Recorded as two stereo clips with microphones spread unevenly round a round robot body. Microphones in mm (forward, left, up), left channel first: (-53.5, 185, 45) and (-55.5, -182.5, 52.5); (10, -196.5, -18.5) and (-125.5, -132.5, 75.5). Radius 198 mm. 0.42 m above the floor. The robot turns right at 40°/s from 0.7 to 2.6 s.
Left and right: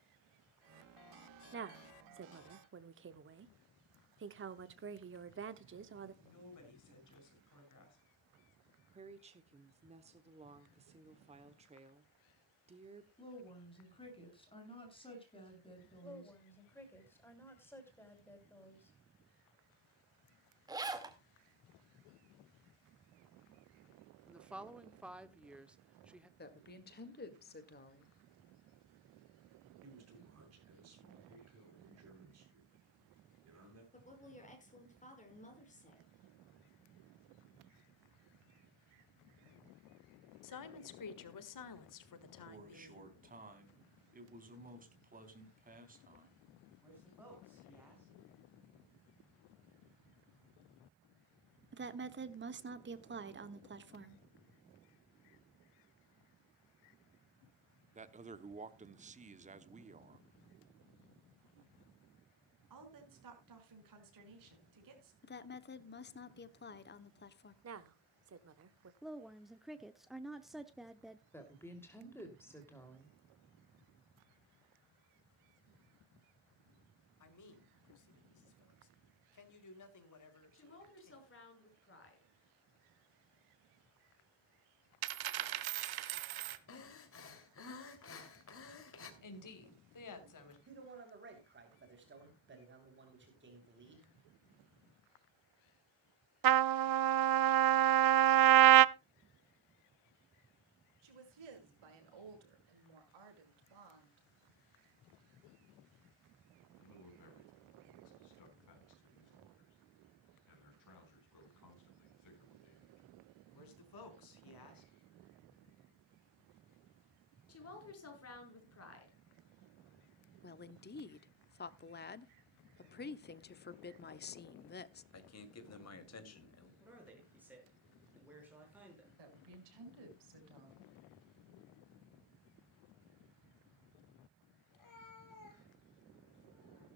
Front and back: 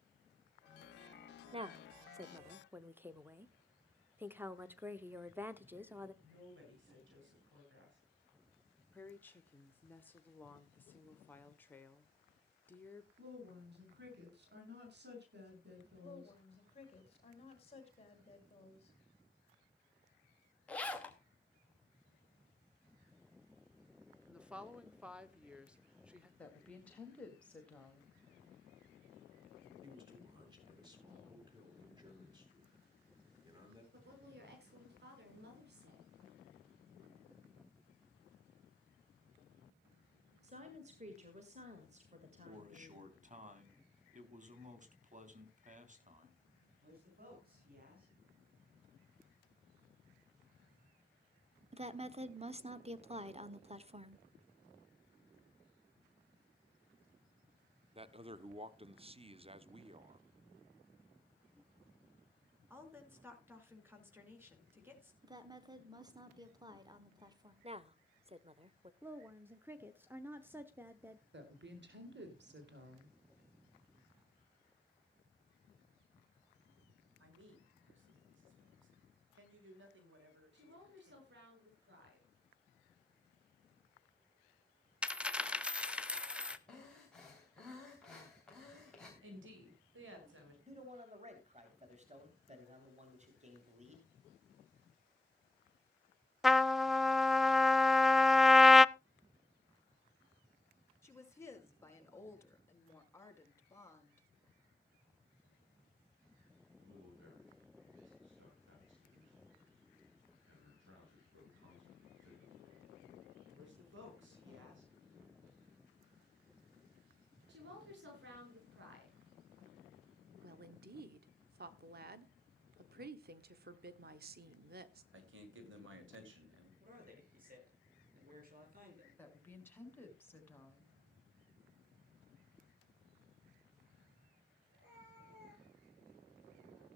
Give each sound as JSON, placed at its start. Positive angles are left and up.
{"t": 1.5, "sound": "a woman speaking", "azimuth_deg": -120, "distance_m": 0.8}
{"t": 6.2, "sound": "a woman speaking", "azimuth_deg": 130, "distance_m": 7.5}
{"t": 8.9, "sound": "a woman speaking", "azimuth_deg": -25, "distance_m": 1.0}
{"t": 13.2, "sound": "a woman speaking", "azimuth_deg": 165, "distance_m": 6.0}
{"t": 16.0, "sound": "a woman speaking", "azimuth_deg": 5, "distance_m": 3.0}
{"t": 20.7, "sound": "a zipper", "azimuth_deg": -15, "distance_m": 1.7}
{"t": 24.3, "sound": "a woman speaking", "azimuth_deg": -5, "distance_m": 0.8}
{"t": 26.4, "sound": "a woman speaking", "azimuth_deg": 30, "distance_m": 2.0}
{"t": 29.8, "sound": "a man speaking", "azimuth_deg": -140, "distance_m": 8.5}
{"t": 33.9, "sound": "a woman speaking", "azimuth_deg": 160, "distance_m": 6.0}
{"t": 40.4, "sound": "a woman speaking", "azimuth_deg": 75, "distance_m": 1.7}
{"t": 42.5, "sound": "a man speaking", "azimuth_deg": -160, "distance_m": 4.0}
{"t": 46.8, "sound": "a man speaking", "azimuth_deg": -175, "distance_m": 5.5}
{"t": 51.7, "sound": "a woman speaking", "azimuth_deg": -130, "distance_m": 1.5}
{"t": 58.0, "sound": "a man speaking", "azimuth_deg": -115, "distance_m": 0.9}
{"t": 62.7, "sound": "a woman speaking", "azimuth_deg": -125, "distance_m": 6.0}
{"t": 65.2, "sound": "a woman speaking", "azimuth_deg": 55, "distance_m": 1.0}
{"t": 67.6, "sound": "a woman speaking", "azimuth_deg": -130, "distance_m": 1.3}
{"t": 69.0, "sound": "a woman speaking", "azimuth_deg": 0, "distance_m": 0.7}
{"t": 71.3, "sound": "a woman speaking", "azimuth_deg": 170, "distance_m": 2.5}
{"t": 77.2, "sound": "a man speaking", "azimuth_deg": 120, "distance_m": 3.0}
{"t": 80.5, "sound": "a woman speaking", "azimuth_deg": 145, "distance_m": 6.0}
{"t": 85.0, "sound": "a dropped coin", "azimuth_deg": -115, "distance_m": 1.4}
{"t": 86.7, "sound": "breathing", "azimuth_deg": 40, "distance_m": 2.5}
{"t": 89.2, "sound": "a woman speaking", "azimuth_deg": 120, "distance_m": 3.5}
{"t": 90.7, "sound": "a man speaking", "azimuth_deg": -150, "distance_m": 3.5}
{"t": 96.4, "sound": "a trumpet", "azimuth_deg": -90, "distance_m": 0.6}
{"t": 101.0, "sound": "a woman speaking", "azimuth_deg": -90, "distance_m": 6.5}
{"t": 106.8, "sound": "a man speaking", "azimuth_deg": 125, "distance_m": 4.5}
{"t": 113.5, "sound": "a man speaking", "azimuth_deg": 120, "distance_m": 4.5}
{"t": 117.5, "sound": "a woman speaking", "azimuth_deg": 140, "distance_m": 5.5}
{"t": 120.4, "sound": "a woman speaking", "azimuth_deg": 120, "distance_m": 0.8}
{"t": 125.1, "sound": "a man speaking", "azimuth_deg": 135, "distance_m": 2.5}
{"t": 126.8, "sound": "a man speaking", "azimuth_deg": -175, "distance_m": 7.0}
{"t": 129.2, "sound": "a woman speaking", "azimuth_deg": -90, "distance_m": 5.0}
{"t": 134.7, "sound": "a cat meowing", "azimuth_deg": 125, "distance_m": 6.5}